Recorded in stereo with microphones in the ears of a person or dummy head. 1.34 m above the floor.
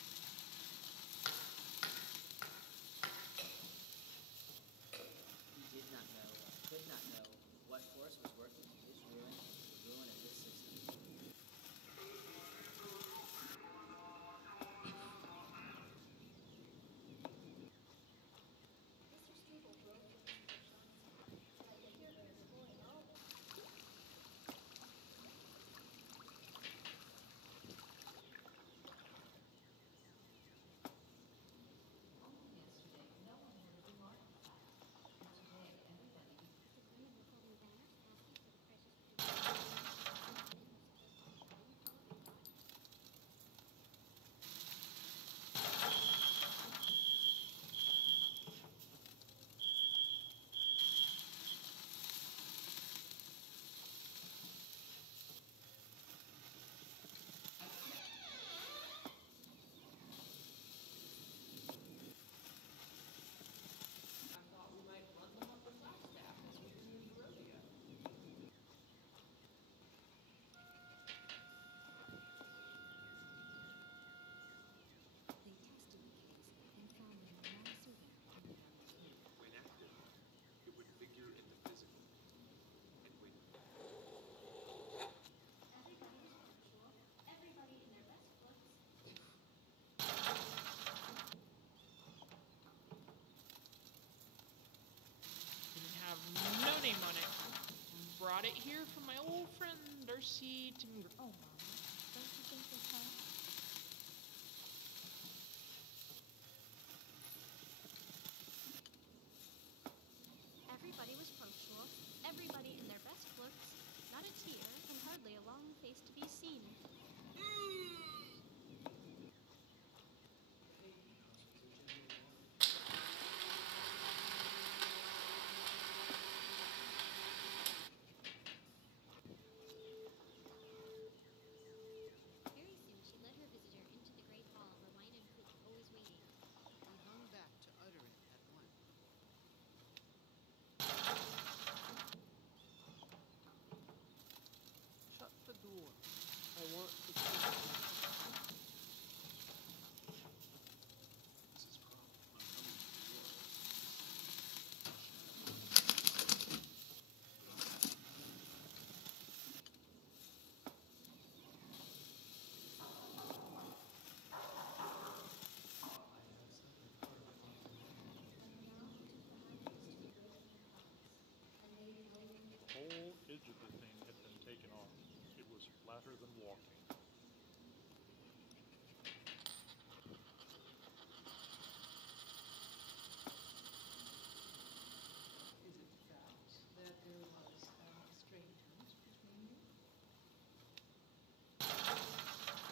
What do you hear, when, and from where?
1.2 s hammering: 80° left, 4.5 m
3.4 s hammering: 20° left (ahead or behind), 4 m
5.5 s a man speaking: 60° right (ahead or behind), 1.9 m
11.9 s singing: 65° left (ahead or behind), 5 m
14.8 s breathing: 20° left (ahead or behind), 3 m
19.1 s a woman speaking: 20° right (ahead or behind), 5.5 m
23.1 s a bird: 70° left (ahead or behind), 0.7 m
28.3 s a splash: 55° left (ahead or behind), 0.7 m
32.2 s a woman speaking: 50° left (ahead or behind), 7 m
36.6 s a woman speaking: 55° right (ahead or behind), 1.4 m
41.9 s a clink: 20° left (ahead or behind), 0.5 m
45.9 s a fire alarm: 55° right (ahead or behind), 3 m
57.6 s a squeak: 30° left (ahead or behind), 9 m
64.3 s a woman speaking: 50° left (ahead or behind), 6 m
70.5 s a flute: 30° right (ahead or behind), 1.3 m
75.4 s a woman speaking: 75° right (ahead or behind), 1.7 m
79.4 s a man speaking: 85° right, 3 m
83.5 s keys jangling: centre (ahead or behind), 0.6 m
85.7 s a woman speaking: 55° left (ahead or behind), 4.5 m
89.0 s breathing: 30° left (ahead or behind), 3 m
95.8 s a woman speaking: 50° right (ahead or behind), 0.9 m
101.2 s a woman speaking: 50° left (ahead or behind), 1.4 m
107.2 s a bicycle bell: 85° left, 7 m
110.7 s a woman speaking: 80° right, 0.9 m
117.4 s a scream: 45° right (ahead or behind), 1.6 m
120.7 s a man speaking: 85° left, 6 m
122.6 s a blender: 65° right (ahead or behind), 0.6 m
129.4 s an alarm: centre (ahead or behind), 6.5 m
132.6 s a woman speaking: 35° left (ahead or behind), 1.0 m
136.9 s a man speaking: 45° left (ahead or behind), 0.8 m
145.1 s a woman speaking: centre (ahead or behind), 0.7 m
151.5 s a man speaking: 80° right, 3 m
154.8 s a cupboard door: 65° left (ahead or behind), 0.7 m
158.1 s tearing paper: 80° left, 6.5 m
162.8 s knocking: 75° left (ahead or behind), 9 m
166.1 s a man speaking: 65° left (ahead or behind), 5 m
168.4 s a woman speaking: 65° left (ahead or behind), 3.5 m
172.6 s a man speaking: 20° left (ahead or behind), 1.1 m
179.4 s a dropped coin: 35° right (ahead or behind), 1.0 m
185.6 s a woman speaking: 40° left (ahead or behind), 3.5 m